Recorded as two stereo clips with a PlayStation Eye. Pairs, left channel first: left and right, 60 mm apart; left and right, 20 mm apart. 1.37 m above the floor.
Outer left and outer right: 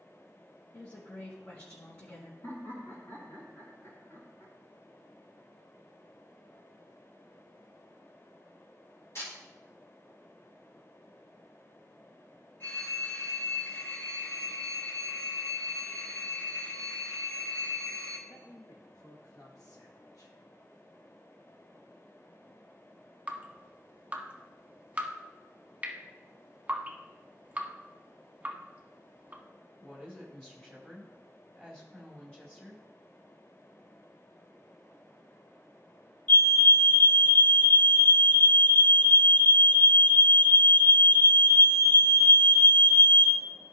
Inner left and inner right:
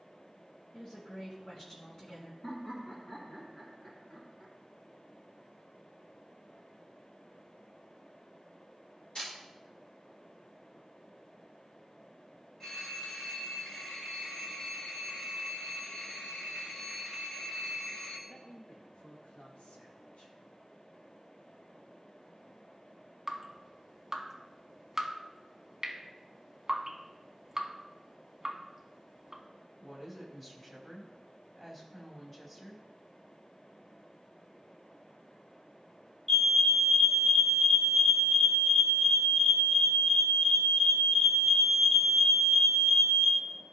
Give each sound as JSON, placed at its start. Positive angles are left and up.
{"t": 0.7, "sound": "a woman speaking", "side_deg": 45, "distance_m": 1.7}
{"t": 2.4, "sound": "laughter", "side_deg": 40, "distance_m": 2.5}
{"t": 9.2, "sound": "a camera shutter", "side_deg": 50, "distance_m": 2.5}
{"t": 12.6, "sound": "a phone ringing", "side_deg": 35, "distance_m": 2.0}
{"t": 18.3, "sound": "a man speaking", "side_deg": 75, "distance_m": 1.9}
{"t": 23.3, "sound": "dripping", "side_deg": -20, "distance_m": 1.0}
{"t": 29.8, "sound": "a woman speaking", "side_deg": 15, "distance_m": 3.0}
{"t": 36.3, "sound": "a fire alarm", "side_deg": 20, "distance_m": 0.9}